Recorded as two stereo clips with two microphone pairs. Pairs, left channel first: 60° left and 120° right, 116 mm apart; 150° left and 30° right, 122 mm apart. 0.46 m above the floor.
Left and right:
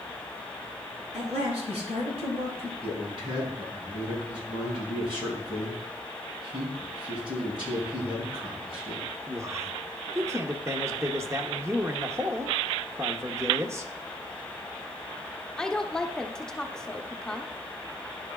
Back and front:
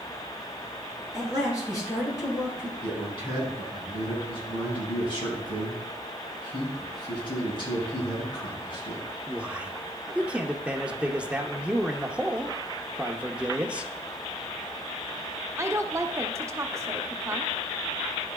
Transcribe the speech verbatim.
At last, we started to work. Yeah, when Ted knew that he was going to do a certain thing, he insisted until he had accomplished it. Why? You can't have been as big as that when you were in the hole, cried Virgilius. I don't like them to talk so, Papa.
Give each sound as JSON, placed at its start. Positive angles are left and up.
{"t": 1.1, "sound": "a man speaking", "azimuth_deg": -150, "distance_m": 5.5}
{"t": 2.8, "sound": "a man speaking", "azimuth_deg": -165, "distance_m": 4.5}
{"t": 9.3, "sound": "a man speaking", "azimuth_deg": -100, "distance_m": 0.8}
{"t": 15.6, "sound": "a woman speaking", "azimuth_deg": -10, "distance_m": 0.7}